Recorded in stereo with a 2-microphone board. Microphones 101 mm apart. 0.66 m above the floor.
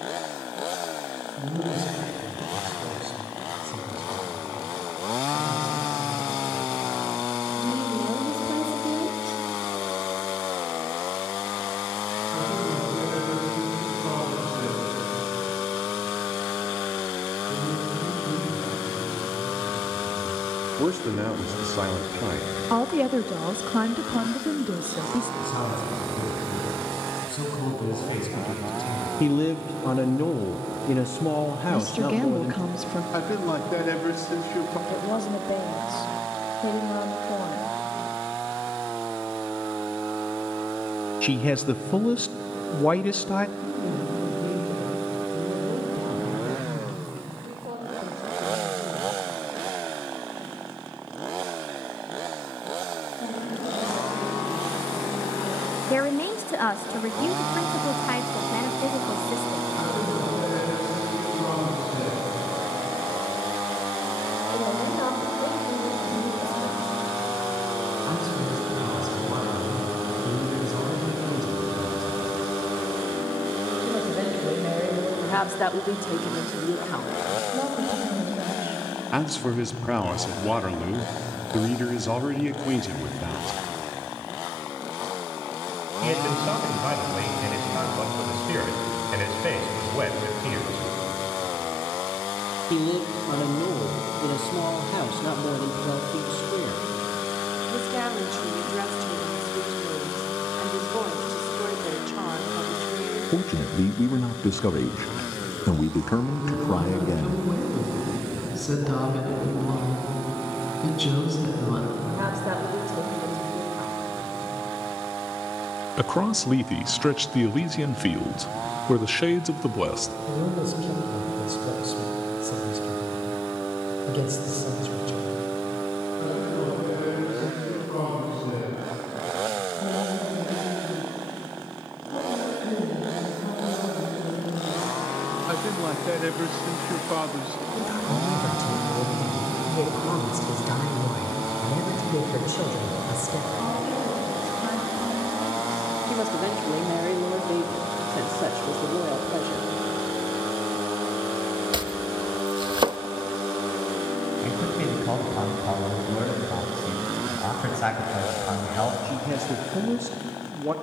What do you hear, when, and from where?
1.4 s a man speaking: 60° right (ahead or behind), 4.5 m; by 6.7 s 35° right (ahead or behind), 5.5 m
7.5 s a woman speaking: 50° right (ahead or behind), 1.6 m
12.3 s a man speaking: 15° right (ahead or behind), 7 m
17.5 s a man speaking: 85° left, 8.5 m
20.8 s a man speaking: 30° right (ahead or behind), 1.3 m
22.7 s a woman speaking: 15° right (ahead or behind), 0.6 m
25.4 s a man speaking: 60° left (ahead or behind), 4.5 m
29.2 s a man speaking: 25° left (ahead or behind), 0.8 m
31.7 s a woman speaking: 5° right (ahead or behind), 0.8 m
33.1 s a man speaking: 30° left (ahead or behind), 1.6 m
34.9 s a woman speaking: 40° left (ahead or behind), 1.1 m
41.2 s a man speaking: 10° left (ahead or behind), 0.5 m
43.6 s a man speaking: 60° right (ahead or behind), 2.5 m
47.4 s a woman speaking: 75° right (ahead or behind), 1.8 m
53.1 s a woman speaking: 75° left (ahead or behind), 4.5 m
55.9 s a woman speaking: 20° left (ahead or behind), 0.6 m
59.8 s a man speaking: 35° left (ahead or behind), 7 m
64.5 s a woman speaking: 40° left (ahead or behind), 3 m
68.1 s a man speaking: 40° right (ahead or behind), 6 m
73.8 s a woman speaking: 10° right (ahead or behind), 3 m
75.2 s a woman speaking: 20° left (ahead or behind), 1.1 m
77.5 s a woman speaking: 20° right (ahead or behind), 3.5 m
79.1 s a man speaking: centre (ahead or behind), 1.2 m
86.0 s a man speaking: 15° right (ahead or behind), 3 m
92.7 s a man speaking: 50° left (ahead or behind), 1.3 m
97.7 s a woman speaking: 5° right (ahead or behind), 1.6 m
103.3 s a man speaking: 30° left (ahead or behind), 0.6 m
106.4 s a woman speaking: centre (ahead or behind), 6 m
112.1 s a woman speaking: 30° right (ahead or behind), 2 m
116.0 s a man speaking: centre (ahead or behind), 0.5 m
120.3 s a man speaking: 75° right (ahead or behind), 3.5 m
126.2 s a man speaking: 65° left (ahead or behind), 7.5 m
129.8 s a woman speaking: 70° left (ahead or behind), 5 m
135.5 s a man speaking: 15° right (ahead or behind), 0.8 m
137.8 s a woman speaking: 30° left (ahead or behind), 2.5 m
143.6 s a woman speaking: 5° left (ahead or behind), 9 m
146.1 s a woman speaking: 25° right (ahead or behind), 1.0 m
151.7 s chopping: 50° right (ahead or behind), 0.5 m
154.4 s a man speaking: 10° left (ahead or behind), 3 m
159.0 s a man speaking: 30° right (ahead or behind), 1.0 m